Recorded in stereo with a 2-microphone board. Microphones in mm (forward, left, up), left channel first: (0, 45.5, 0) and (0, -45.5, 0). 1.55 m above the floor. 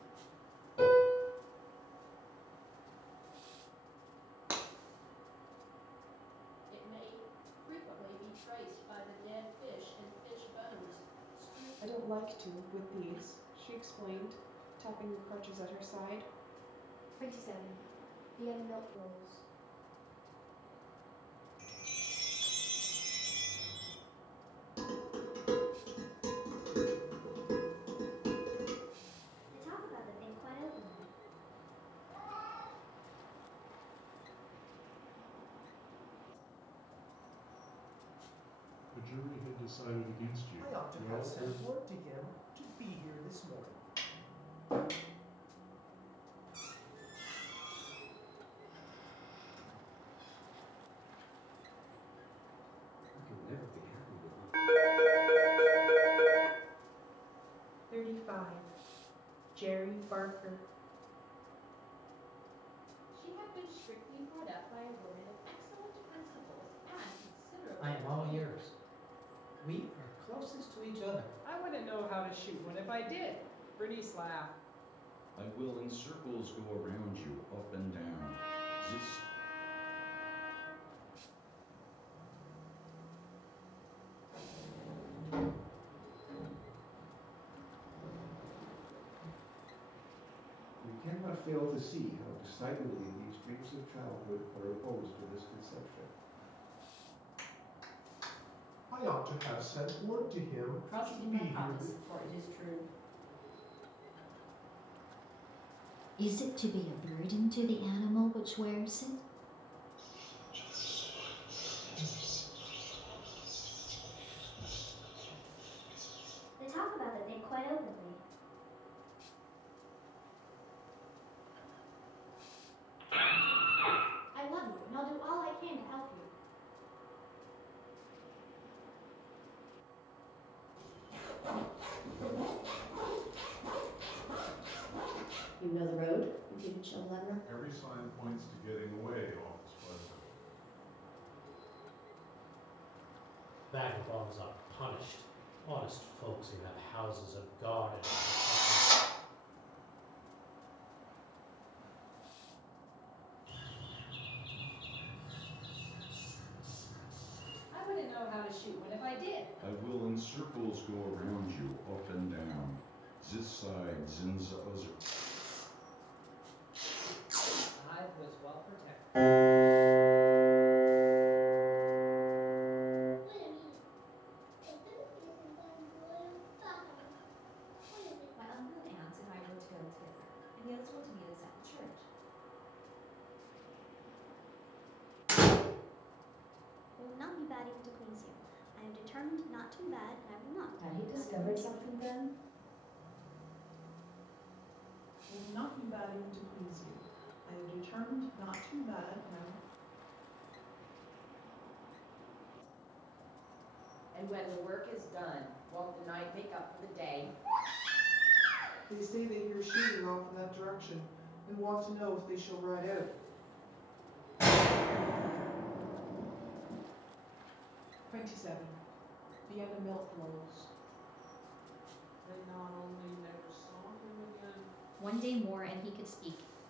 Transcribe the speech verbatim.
It may frequently be traced by the dead fish and fish bones strewn. I don't like to with these, she explained, tapping the crutches at her side. twenty-seven. Vienna milk rolls. They talk about the thing quite openly. The jury had decided against you. My Octopath sent word to him to be here this morning. Never be happy with me. thirty-five. Jerry Barker. She had been strictly brought up by a woman of excellent principles and considerable I am all ears. We are closest to each other. I wouldn't know how to shoot one if I did. Bernice laughed. I will in circles go around you, up and down. Zist. We cannot fail to see how decidedly the extremes of childhood are opposed to this conception. I ought to have sent word to him Cross to be here this... for it is true. Is it to be a burden to the animal which wears it? They talk about the thing quite openly. I love you, and I'll do all I can to help you. You know the road? Repeated Chillenra. Every sign points to getting away, Office President. Vagabonds are punished. Honest folks who have houses are guarded. I wouldn't know how to shoot one if I did. I will in circles go around you, up and down. This side, zin the other. The hive was well protected. My uncle and aunt and I were to go together, and the others were to meet us at the church. It will not be bad even to please you. I am determined not to be bad, and I will not. Had he discovered something then? It will not be bad even to please you. I am determined not to be bad, and I will... And when the work is done, won't the night make up for the day? They say they hear shooting off in that direction, and want to know if they shall ride out. twenty-seven. Vienna milk rolls. They not only never saw him again. One day more and he could speak.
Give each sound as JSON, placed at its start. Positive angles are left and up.
{"t": 0.8, "sound": "a piano", "side_deg": 65, "distance_m": 1.7}
{"t": 4.5, "sound": "breaking glass", "side_deg": -20, "distance_m": 0.6}
{"t": 6.7, "sound": "a woman speaking", "side_deg": -75, "distance_m": 1.4}
{"t": 11.8, "sound": "a woman speaking", "side_deg": -75, "distance_m": 0.6}
{"t": 17.2, "sound": "a woman speaking", "side_deg": 20, "distance_m": 0.9}
{"t": 21.6, "sound": "a chime", "side_deg": 10, "distance_m": 0.7}
{"t": 24.8, "sound": "dishes clattering", "side_deg": -70, "distance_m": 1.4}
{"t": 29.5, "sound": "a woman speaking", "side_deg": -35, "distance_m": 0.7}
{"t": 32.1, "sound": "a cat meowing", "side_deg": 35, "distance_m": 1.5}
{"t": 38.9, "sound": "a man speaking", "side_deg": 55, "distance_m": 1.1}
{"t": 40.6, "sound": "a man speaking", "side_deg": -30, "distance_m": 0.5}
{"t": 44.0, "sound": "tapping", "side_deg": 40, "distance_m": 1.6}
{"t": 46.5, "sound": "a squeak", "side_deg": 60, "distance_m": 1.5}
{"t": 53.1, "sound": "a man speaking", "side_deg": 70, "distance_m": 1.6}
{"t": 54.5, "sound": "a phone ringing", "side_deg": -35, "distance_m": 0.6}
{"t": 57.9, "sound": "a woman speaking", "side_deg": -10, "distance_m": 0.6}
{"t": 63.1, "sound": "a woman speaking", "side_deg": -60, "distance_m": 1.0}
{"t": 67.8, "sound": "a man speaking", "side_deg": -10, "distance_m": 0.9}
{"t": 71.5, "sound": "a woman speaking", "side_deg": 20, "distance_m": 0.5}
{"t": 75.4, "sound": "a man speaking", "side_deg": 15, "distance_m": 0.5}
{"t": 78.2, "sound": "a trumpet", "side_deg": -30, "distance_m": 1.1}
{"t": 84.3, "sound": "a sliding door", "side_deg": 65, "distance_m": 1.3}
{"t": 90.8, "sound": "a man speaking", "side_deg": -65, "distance_m": 1.0}
{"t": 97.4, "sound": "a clap", "side_deg": 50, "distance_m": 1.9}
{"t": 98.9, "sound": "a man speaking", "side_deg": -75, "distance_m": 1.2}
{"t": 100.9, "sound": "a woman speaking", "side_deg": 55, "distance_m": 2.0}
{"t": 106.2, "sound": "a woman speaking", "side_deg": 50, "distance_m": 0.5}
{"t": 110.0, "sound": "whispering", "side_deg": 15, "distance_m": 1.1}
{"t": 116.6, "sound": "a woman speaking", "side_deg": 55, "distance_m": 1.9}
{"t": 123.0, "sound": "a scream", "side_deg": 75, "distance_m": 0.8}
{"t": 124.3, "sound": "a woman speaking", "side_deg": 80, "distance_m": 1.1}
{"t": 130.8, "sound": "a zipper", "side_deg": -75, "distance_m": 0.7}
{"t": 135.6, "sound": "a woman speaking", "side_deg": 70, "distance_m": 0.7}
{"t": 137.5, "sound": "a man speaking", "side_deg": 50, "distance_m": 1.4}
{"t": 143.7, "sound": "a man speaking", "side_deg": 55, "distance_m": 0.8}
{"t": 148.0, "sound": "a drill", "side_deg": 60, "distance_m": 1.8}
{"t": 153.5, "sound": "a bird", "side_deg": 55, "distance_m": 0.5}
{"t": 157.7, "sound": "a woman speaking", "side_deg": 65, "distance_m": 1.8}
{"t": 159.6, "sound": "a man speaking", "side_deg": -25, "distance_m": 0.8}
{"t": 165.0, "sound": "tape being pulled", "side_deg": -65, "distance_m": 0.5}
{"t": 167.8, "sound": "a man speaking", "side_deg": 65, "distance_m": 0.7}
{"t": 169.2, "sound": "a piano", "side_deg": -25, "distance_m": 0.9}
{"t": 173.2, "sound": "a child speaking", "side_deg": -65, "distance_m": 1.5}
{"t": 178.4, "sound": "a woman speaking", "side_deg": -25, "distance_m": 1.0}
{"t": 185.3, "sound": "a door slam", "side_deg": -20, "distance_m": 0.8}
{"t": 187.0, "sound": "a woman speaking", "side_deg": 0, "distance_m": 0.5}
{"t": 190.8, "sound": "a woman speaking", "side_deg": 75, "distance_m": 1.6}
{"t": 195.3, "sound": "a woman speaking", "side_deg": 85, "distance_m": 1.6}
{"t": 198.5, "sound": "a finger snap", "side_deg": 55, "distance_m": 0.9}
{"t": 204.1, "sound": "a woman speaking", "side_deg": -20, "distance_m": 1.0}
{"t": 207.4, "sound": "a baby crying", "side_deg": -15, "distance_m": 0.7}
{"t": 208.9, "sound": "a woman speaking", "side_deg": 85, "distance_m": 1.3}
{"t": 214.4, "sound": "a gunshot", "side_deg": 25, "distance_m": 1.2}
{"t": 218.1, "sound": "a woman speaking", "side_deg": -5, "distance_m": 0.8}
{"t": 222.2, "sound": "a woman speaking", "side_deg": -45, "distance_m": 1.2}
{"t": 225.0, "sound": "a woman speaking", "side_deg": 10, "distance_m": 0.8}